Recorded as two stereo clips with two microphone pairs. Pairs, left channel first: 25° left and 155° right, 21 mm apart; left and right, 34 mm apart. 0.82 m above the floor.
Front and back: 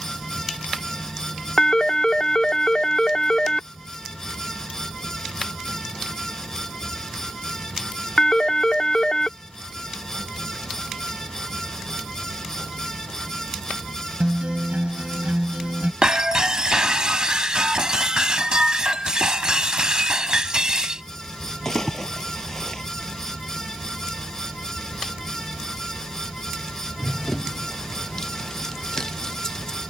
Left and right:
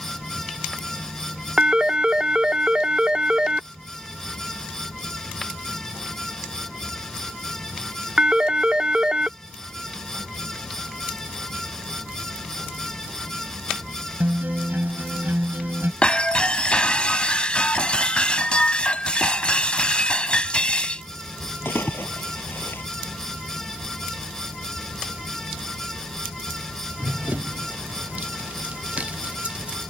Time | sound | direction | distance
1.6 | a phone ringing | 25° right | ?
14.2 | a guitar | 120° right | ?
16.0 | breaking glass | 150° left | ?
21.6 | a splash | 95° left | ?
27.0 | running footsteps | 55° right | ?